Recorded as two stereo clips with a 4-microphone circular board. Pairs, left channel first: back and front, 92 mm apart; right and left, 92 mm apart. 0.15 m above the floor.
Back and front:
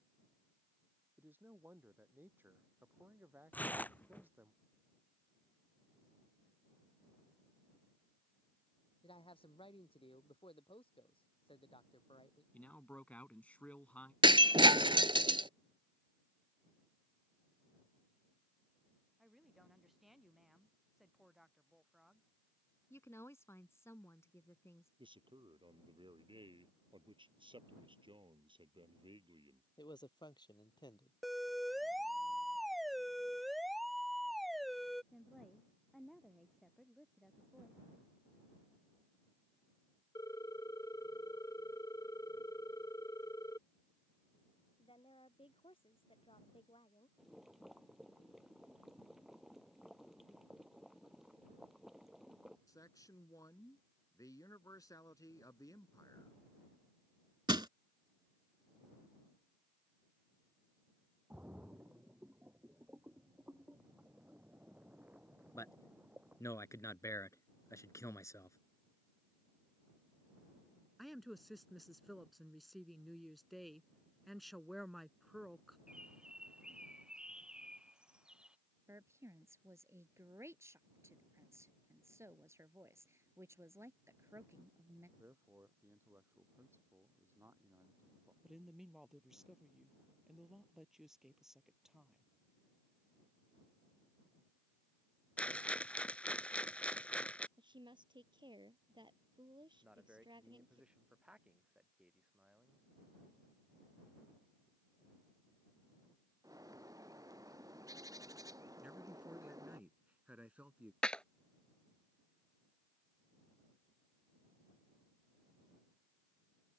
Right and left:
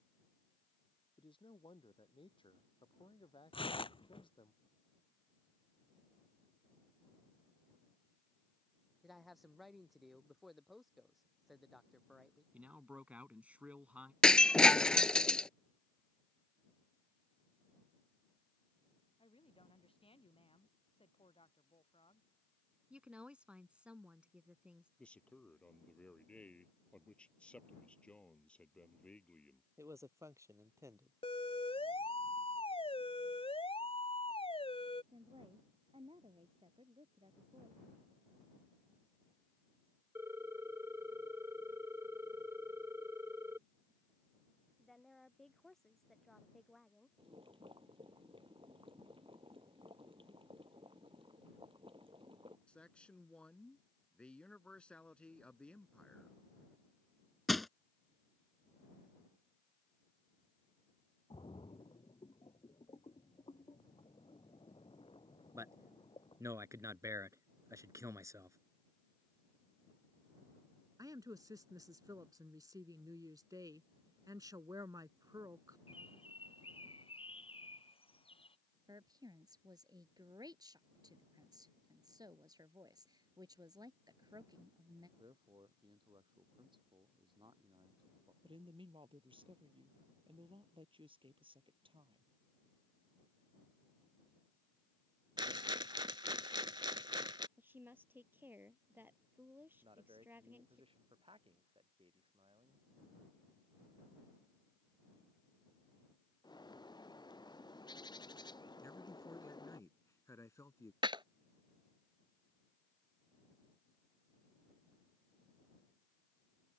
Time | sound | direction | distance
1.2 | a man speaking | 70° right | ?
3.5 | tearing paper | 110° right | ?
9.0 | a man speaking | straight behind | ?
12.5 | a man speaking | 135° left | ?
14.2 | breaking glass | 10° right | ?
19.2 | a woman speaking | 90° right | ?
22.9 | a woman speaking | 155° left | ?
25.0 | a man speaking | 10° right | ?
29.8 | a man speaking | 145° left | ?
31.2 | a siren | 90° right | ?
35.1 | a woman speaking | 90° left | ?
40.1 | a ringtone | 145° left | ?
44.8 | a woman speaking | 175° right | ?
47.2 | boiling | 85° left | ?
52.7 | a man speaking | 165° right | ?
57.5 | crushing | straight ahead | ?
61.3 | a splash | 75° right | ?
65.5 | a man speaking | 135° left | ?
71.0 | a woman speaking | 90° left | ?
75.9 | a bird | 80° right | ?
78.9 | a woman speaking | 55° left | ?
85.2 | a man speaking | 60° left | ?
88.4 | a woman speaking | 85° left | ?
95.4 | a rattle | 105° left | ?
97.6 | a woman speaking | 25° left | ?
99.8 | a man speaking | 80° left | ?
106.4 | a bird | 50° right | ?
108.8 | a man speaking | 65° right | ?
111.0 | a clap | 100° left | ?